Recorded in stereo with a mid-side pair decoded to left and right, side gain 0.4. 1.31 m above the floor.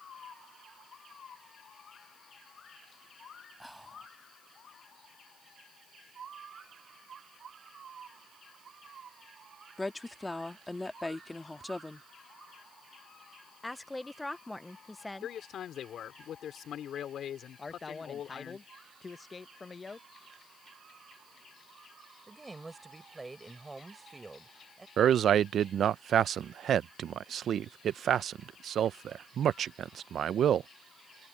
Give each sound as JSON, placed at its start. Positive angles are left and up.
{"t": 3.6, "sound": "whispering", "azimuth_deg": -5}
{"t": 9.8, "sound": "a woman speaking", "azimuth_deg": 15}
{"t": 13.6, "sound": "a woman speaking", "azimuth_deg": 15}
{"t": 15.2, "sound": "a man speaking", "azimuth_deg": 65}
{"t": 17.6, "sound": "a man speaking", "azimuth_deg": 35}
{"t": 22.3, "sound": "a woman speaking", "azimuth_deg": -20}
{"t": 25.0, "sound": "a man speaking", "azimuth_deg": -65}